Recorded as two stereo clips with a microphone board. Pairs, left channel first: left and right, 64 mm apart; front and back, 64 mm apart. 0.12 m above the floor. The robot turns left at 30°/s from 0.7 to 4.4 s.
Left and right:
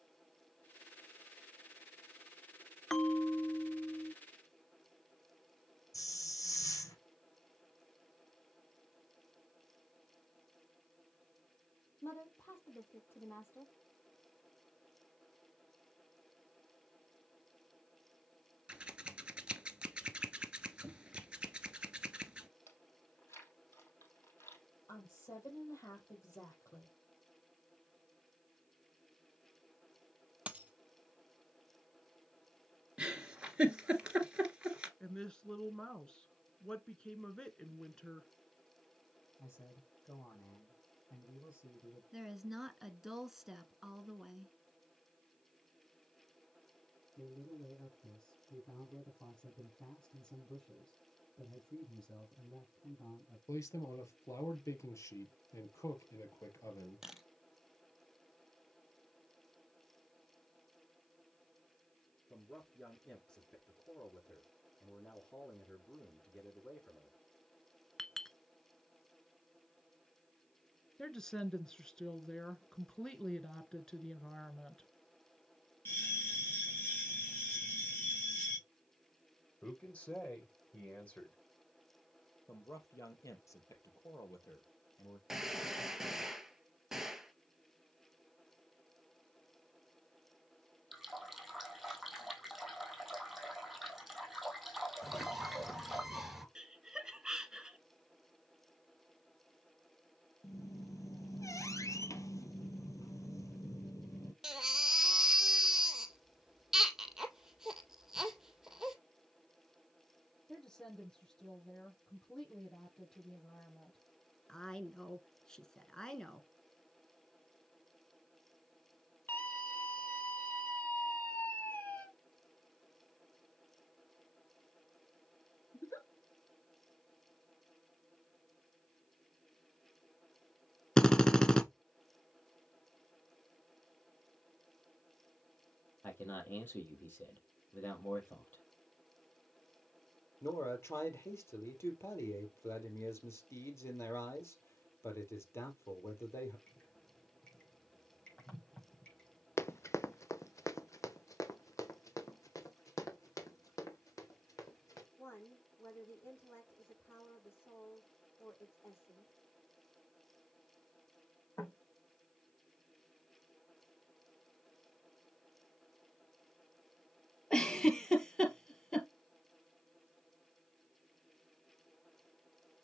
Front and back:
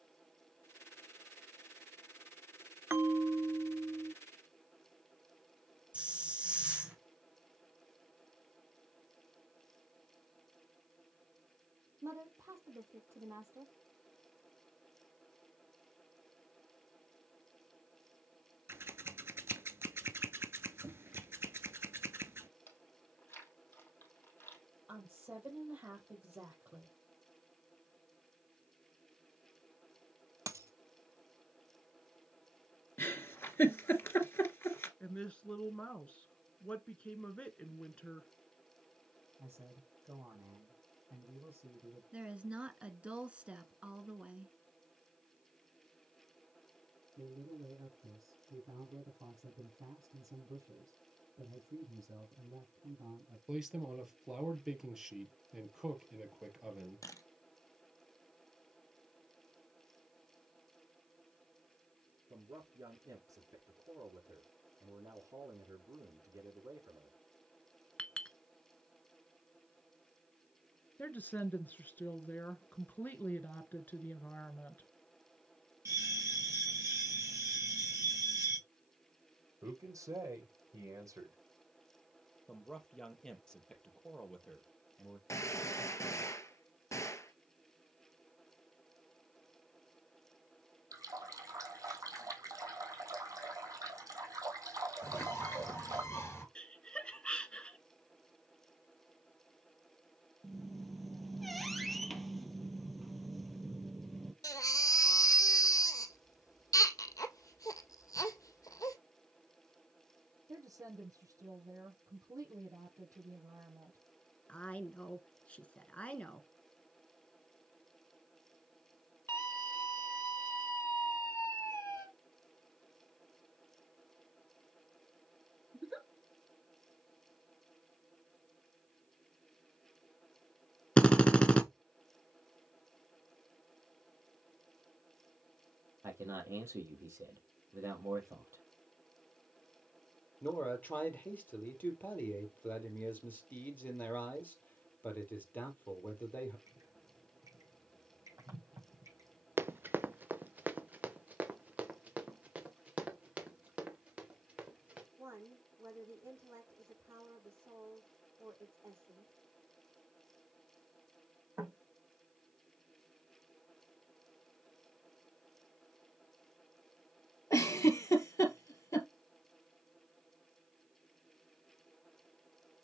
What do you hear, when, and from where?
2.9 s a bell: 165° left, 0.6 m; by 4.1 s 130° left, 0.6 m
5.9 s a hiss: 110° left, 2.5 m
12.0 s a woman speaking: 140° left, 4 m
18.7 s scissors: 160° right, 0.8 m
22.7 s chewing: 50° left, 3 m
24.9 s a woman speaking: 115° left, 4 m
30.5 s a dropped coin: 155° right, 0.9 m
33.0 s a giggle: 25° right, 1.7 m
35.0 s a woman speaking: 35° left, 1.2 m
39.4 s a man speaking: 120° left, 5 m
42.1 s a woman speaking: 170° right, 1.1 m
47.2 s a man speaking: 170° left, 4.5 m
53.5 s a man speaking: 95° left, 2.5 m
57.0 s a camera shutter: 10° right, 1.1 m
62.3 s a man speaking: 165° left, 5.5 m
68.0 s a clink: 25° left, 0.6 m
71.0 s a woman speaking: 20° left, 1.2 m
75.8 s a bell: 140° left, 3.5 m
79.6 s a man speaking: 155° left, 5 m
82.5 s a man speaking: 75° left, 2.5 m
85.3 s a gunshot: 10° right, 1.0 m
90.9 s a running tap: straight behind, 2.5 m
95.0 s a bird: 5° right, 1.8 m
96.5 s laughter: 30° right, 1.1 m
100.4 s a squeak: 90° left, 0.9 m
104.4 s a baby crying: 10° right, 1.5 m
110.5 s a woman speaking: 170° left, 5 m
114.5 s a woman speaking: 30° left, 1.3 m
119.3 s a scream: 40° left, 3.5 m
125.7 s a giggle: 95° left, 1.1 m
131.0 s a drill: 35° left, 0.9 m
136.0 s a man speaking: 140° left, 4 m
140.4 s a man speaking: 55° left, 3 m
146.7 s dripping: 160° left, 5 m
149.6 s running footsteps: 130° left, 0.7 m; by 155.1 s 110° left, 4 m
155.2 s a woman speaking: 135° left, 6 m
161.6 s knocking: 130° left, 4.5 m
167.5 s a giggle: 15° left, 2 m